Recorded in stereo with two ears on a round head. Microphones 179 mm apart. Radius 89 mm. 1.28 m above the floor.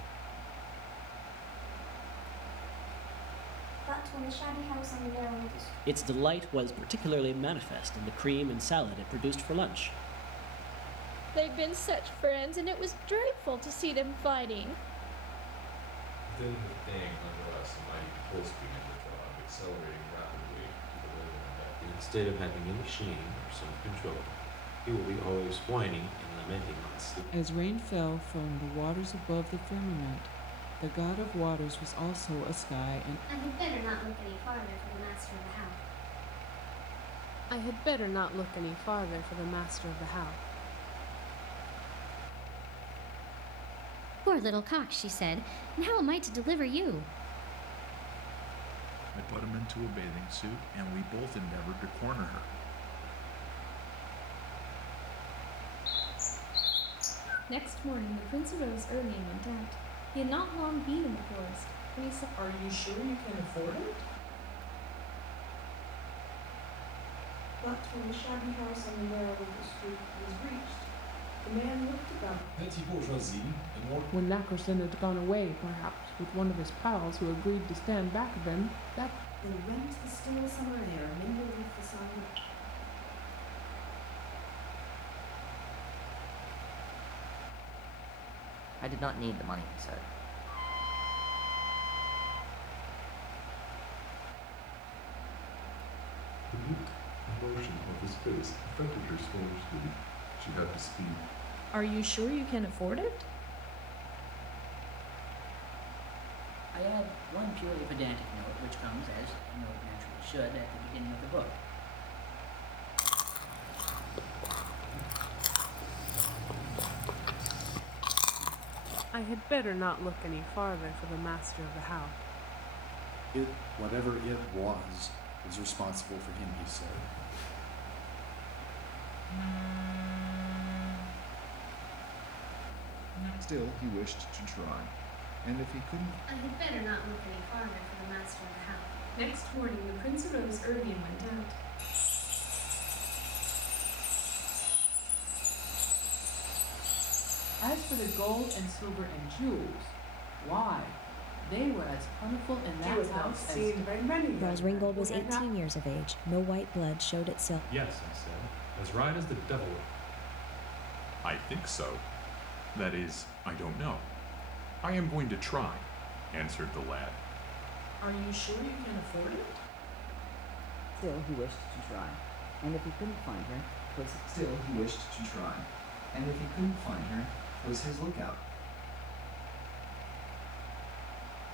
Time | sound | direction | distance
3.9 | a woman speaking | 25° right (ahead or behind) | 7 m
5.9 | a man speaking | 40° right (ahead or behind) | 1.1 m
11.3 | a woman speaking | 30° right (ahead or behind) | 1.0 m
16.3 | a man speaking | 50° left (ahead or behind) | 4.5 m
21.8 | a man speaking | centre (ahead or behind) | 4.5 m
27.3 | a woman speaking | 30° left (ahead or behind) | 1.0 m
33.3 | a woman speaking | 25° right (ahead or behind) | 9.5 m
37.5 | a woman speaking | 20° left (ahead or behind) | 0.7 m
44.3 | a woman speaking | 45° right (ahead or behind) | 0.8 m
49.1 | a man speaking | 70° right (ahead or behind) | 1.5 m
55.9 | a bird | 45° left (ahead or behind) | 1.0 m
57.5 | a woman speaking | 25° left (ahead or behind) | 2.5 m
62.4 | a woman speaking | 20° left (ahead or behind) | 7 m
67.6 | a woman speaking | 30° left (ahead or behind) | 5.5 m
72.5 | a man speaking | 35° right (ahead or behind) | 8.5 m
74.1 | a woman speaking | 20° left (ahead or behind) | 0.9 m
79.4 | a woman speaking | 70° left (ahead or behind) | 4 m
82.4 | dripping | 35° right (ahead or behind) | 5 m
88.8 | a man speaking | 5° left (ahead or behind) | 1.2 m
90.5 | a trumpet | 70° left (ahead or behind) | 1.4 m
96.5 | a man speaking | 90° left | 4 m
101.7 | a woman speaking | 5° right (ahead or behind) | 1.5 m
106.7 | a man speaking | 70° right (ahead or behind) | 3 m
113.0 | chewing | 25° left (ahead or behind) | 0.6 m
119.1 | a woman speaking | 10° left (ahead or behind) | 0.5 m
123.3 | a man speaking | 30° right (ahead or behind) | 2 m
126.9 | a phone buzzing | 55° left (ahead or behind) | 4 m
133.4 | a man speaking | 50° right (ahead or behind) | 1.4 m
136.3 | a woman speaking | 50° right (ahead or behind) | 7 m
139.2 | a woman speaking | 65° left (ahead or behind) | 5 m
141.8 | a drill | 80° left | 4 m
147.6 | a woman speaking | 20° left (ahead or behind) | 3.5 m
152.8 | a woman speaking | 10° left (ahead or behind) | 5.5 m
154.4 | a woman speaking | 30° left (ahead or behind) | 0.5 m
157.7 | a man speaking | 45° right (ahead or behind) | 4 m
161.2 | a man speaking | centre (ahead or behind) | 1.6 m
168.0 | a woman speaking | 80° left | 4 m
170.9 | a man speaking | 10° left (ahead or behind) | 1.0 m
174.3 | a man speaking | 5° left (ahead or behind) | 9.5 m